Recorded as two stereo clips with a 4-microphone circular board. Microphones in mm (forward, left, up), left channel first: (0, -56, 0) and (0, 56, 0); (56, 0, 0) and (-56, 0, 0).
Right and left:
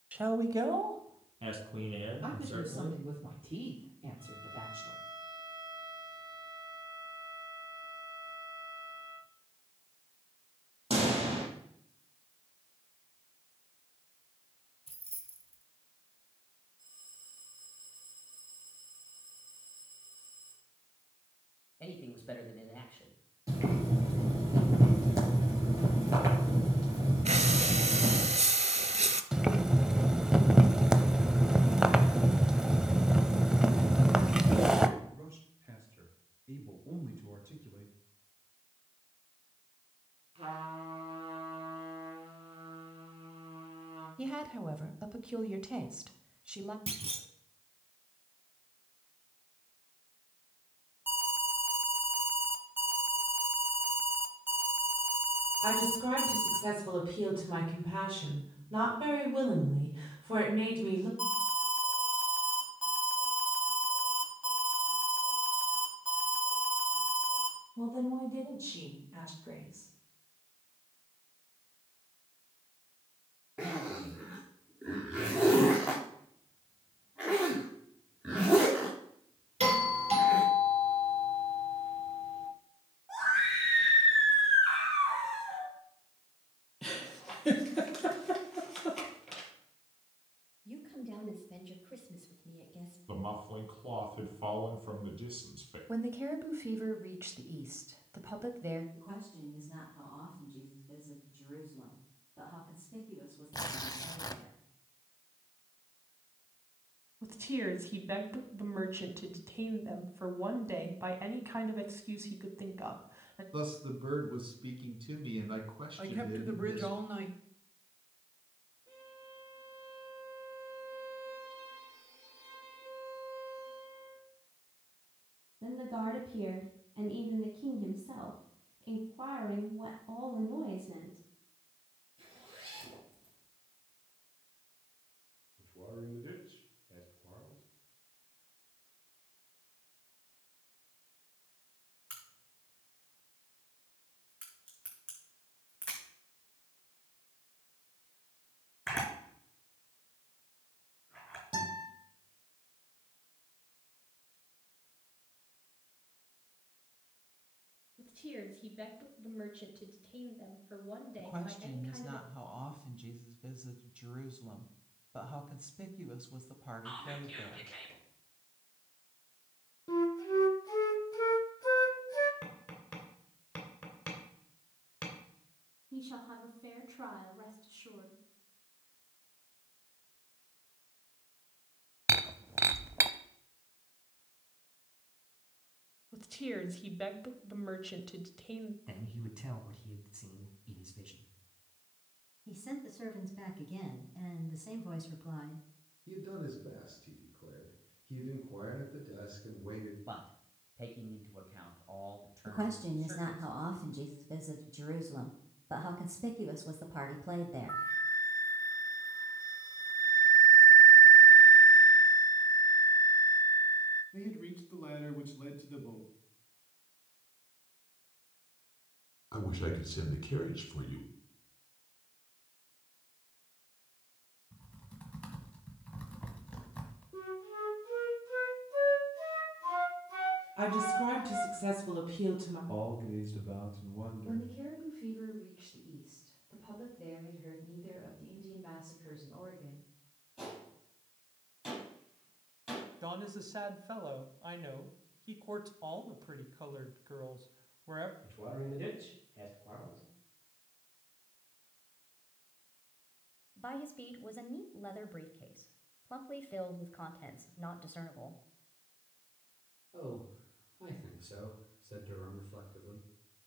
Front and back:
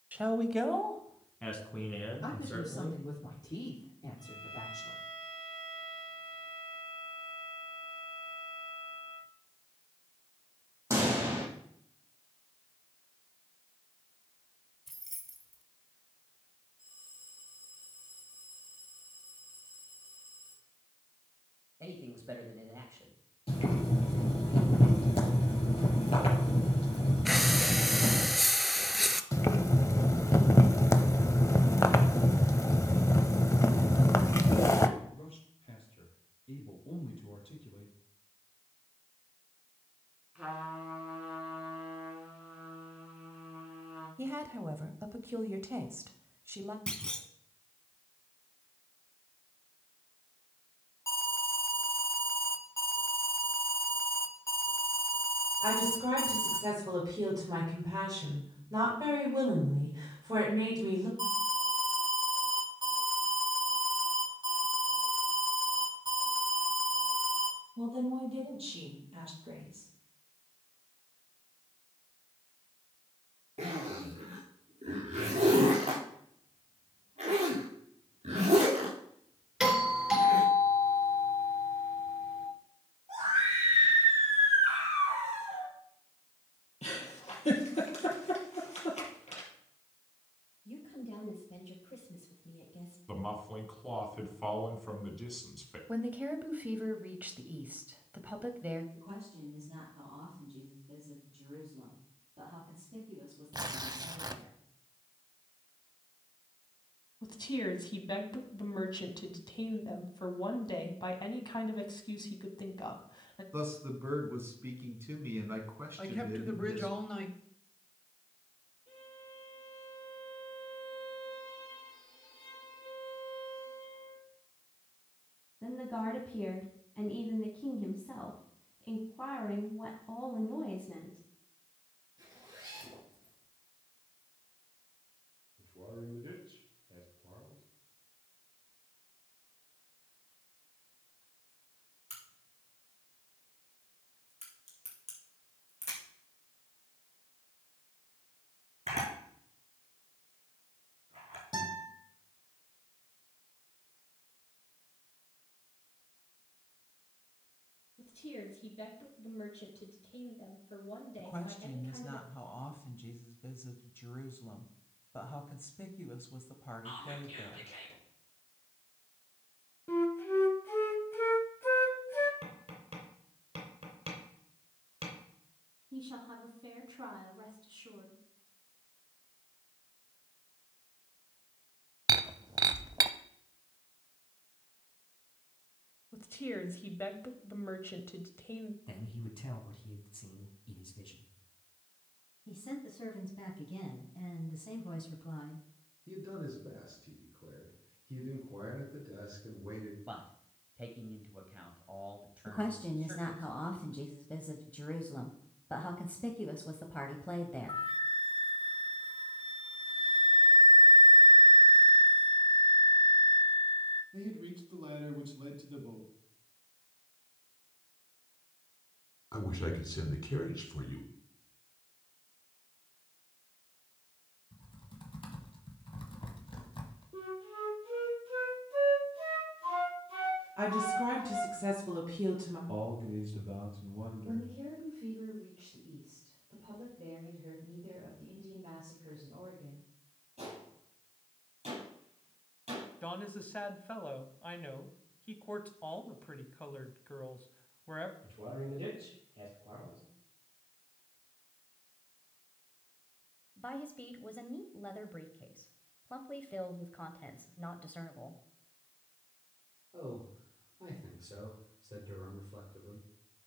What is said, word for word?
Shall we go? Asked Queen Anne. I could do something with my teeth, answered the bachelor. Anything was better than inaction. Rushed past her, able only to articulate. He had, however, a peculiar taste. She liked it. I described his successful appeal to my compassion, not very willingly, for it made me look. Well, then why didn't she? Asked Grace. Spend your Christmas with me, I guess. The muffling cloth had fallen from the Disson's face. When the caribou fever reached the east, the public there... The question is not how often Jesus visited Jerusalem, but how conspicuous was the there. With tears, he begged the merchant to detain them for one day by any kind of excuse he could think of. And thus the bird was speaking to me, and I questioned it. I kept to the bridge this... all night. Then the guard appeared, and even the king himself, inquiring what all the noise meant. What's watering the ditch? Asked Quarles. Tears, he begged the merchant to detain them for one day. The question is not how often Jesus visited Jerusalem, but how conspicuous was the party played there. He shall have a fair trial, rest assured. With tears, he begged the merchant to detain. Then he would tell what he had seen in his vision. He sent the servants back again, and the same voice replied. He had done his best, he declared. He had inquired at the desk and waited. But, taking into account all the terms... The question is not how often Jesus visited Jerusalem, but how conspicuous was the party played there. They had reached the ladder which led to the boat. I wish I could send the carriage for you. I described his successful appeal to my... All gazed about in wonder. When the caribou fever reached the east, the public there had heard neither of the Indian massacres in Oregon. Don is a sad fellow, I know. He courts all the pretty colored girls, wherever... What's watering the ditch? Asked Quarles. By his feet was a neat leather briefcase, plumply filled with contents not discernible. Oh, I think so, said Durham reflectively.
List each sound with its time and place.
0.1 s a man speaking: 140° left, 0.9 m; by 3.0 s 75° left, 3.5 m
2.2 s a woman speaking: 50° left, 4 m
4.2 s a violin: 40° left, 1.1 m
10.9 s a pop: 115° left, 4 m
14.9 s keys jangling: 90° right, 1.7 m
16.8 s a bell: 140° left, 4 m
21.8 s a man speaking: 150° right, 1.7 m
23.5 s boiling: 30° left, 3.5 m
27.2 s breathing: 90° left, 0.7 m
29.3 s boiling: 15° left, 0.7 m
35.0 s a man speaking: 25° left, 3.5 m
40.4 s a trumpet: 100° left, 3 m
44.2 s a woman speaking: 155° left, 1.1 m
46.9 s a clunk: 80° left, 0.9 m
51.1 s an alarm: 35° left, 1.0 m
55.6 s a woman speaking: 130° left, 6 m
61.2 s an alarm: 165° left, 2.5 m
67.8 s a woman speaking: 150° left, 6 m
73.6 s a zipper: 170° left, 4.5 m
79.6 s a doorbell: 95° left, 4 m
83.1 s a scream: 175° left, 6.5 m
86.8 s a giggle: straight ahead, 4 m
90.7 s a woman speaking: 5° left, 4.5 m
93.1 s a man speaking: 90° left, 2.5 m
95.9 s a woman speaking: 120° left, 1.3 m
98.9 s a woman speaking: 160° left, 6 m
103.5 s tearing paper: 135° right, 0.5 m
107.2 s a woman speaking: 30° left, 1.6 m
113.5 s a man speaking: 115° left, 2 m
116.0 s a man speaking: 70° left, 1.3 m
118.9 s a violin: 35° left, 4.5 m
125.6 s a woman speaking: 75° left, 1.6 m
132.2 s a zipper: 125° left, 4.5 m
135.6 s a man speaking: 135° left, 4 m
142.1 s a crack: 10° right, 3.5 m
148.9 s a camera shutter: straight behind, 5 m
151.5 s a guitar: 130° left, 6.5 m
158.0 s a woman speaking: 10° left, 4 m
161.2 s a woman speaking: 30° left, 1.3 m
166.8 s whispering: 10° right, 3.5 m
169.9 s a flute: 55° right, 1.0 m
172.4 s tapping: 170° right, 3 m
175.9 s a woman speaking: 140° left, 3 m
182.1 s breaking glass: 145° left, 0.6 m
186.1 s a woman speaking: straight ahead, 1.1 m
188.9 s a man speaking: 10° left, 1.7 m
192.5 s a woman speaking: straight ahead, 1.8 m
196.1 s a man speaking: 130° left, 4.5 m
200.1 s a man speaking: 115° left, 1.2 m
202.5 s a woman speaking: 65° left, 1.0 m
207.7 s a flute: 30° right, 1.1 m
214.1 s a man speaking: 160° right, 1.9 m
219.3 s a man speaking: 45° right, 2.5 m
224.5 s typing on a keyboard: 15° right, 1.8 m
227.1 s a flute: 145° left, 4.5 m
230.6 s a woman speaking: 120° left, 4.5 m
232.7 s a man speaking: 155° left, 5 m
234.2 s a woman speaking: 170° left, 6 m
240.4 s a gunshot: 175° left, 7 m
243.0 s a woman speaking: 70° left, 1.1 m
248.2 s a man speaking: 150° left, 6 m
253.6 s a woman speaking: 50° right, 1.1 m
259.9 s a man speaking: 125° left, 5.5 m